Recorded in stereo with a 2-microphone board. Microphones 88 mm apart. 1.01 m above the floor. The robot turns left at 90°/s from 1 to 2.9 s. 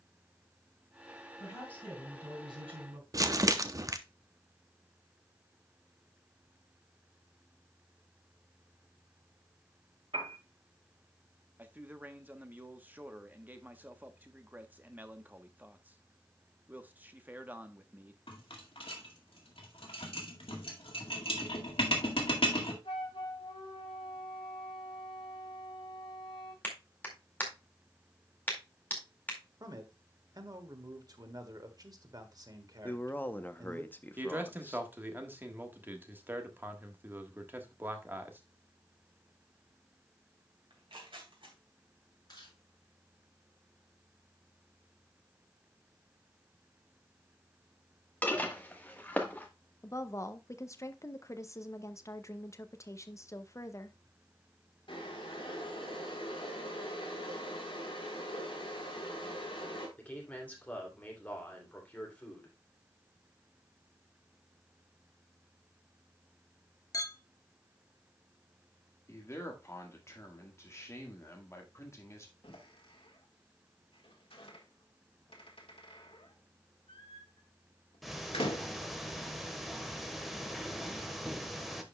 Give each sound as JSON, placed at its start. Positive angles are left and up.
{"t": 1.4, "sound": "a woman speaking", "azimuth_deg": 45, "distance_m": 5.5}
{"t": 3.1, "sound": "crumpling", "side_deg": -40, "distance_m": 0.6}
{"t": 10.1, "sound": "a piano", "side_deg": -80, "distance_m": 5.0}
{"t": 11.6, "sound": "a man speaking", "side_deg": -20, "distance_m": 0.9}
{"t": 18.3, "sound": "a rattle", "side_deg": 80, "distance_m": 1.9}
{"t": 22.8, "sound": "a flute", "side_deg": 75, "distance_m": 3.5}
{"t": 26.6, "sound": "a clap", "side_deg": 20, "distance_m": 2.0}
{"t": 29.6, "sound": "a man speaking", "side_deg": -45, "distance_m": 1.3}
{"t": 32.8, "sound": "a man speaking", "side_deg": 20, "distance_m": 0.6}
{"t": 34.2, "sound": "a man speaking", "side_deg": -20, "distance_m": 1.3}
{"t": 40.7, "sound": "tearing paper", "side_deg": -70, "distance_m": 2.5}
{"t": 42.3, "sound": "chewing", "side_deg": 50, "distance_m": 5.0}
{"t": 48.2, "sound": "dishes clattering", "side_deg": 20, "distance_m": 1.3}
{"t": 49.8, "sound": "a woman speaking", "side_deg": 35, "distance_m": 0.5}
{"t": 54.9, "sound": "boiling", "side_deg": 70, "distance_m": 3.5}
{"t": 60.0, "sound": "a man speaking", "side_deg": 20, "distance_m": 2.5}
{"t": 66.9, "sound": "a clink", "side_deg": 40, "distance_m": 0.7}
{"t": 69.1, "sound": "a man speaking", "side_deg": 30, "distance_m": 1.6}
{"t": 72.4, "sound": "a door slam", "side_deg": 85, "distance_m": 1.6}
{"t": 78.0, "sound": "ticking", "side_deg": 0, "distance_m": 1.0}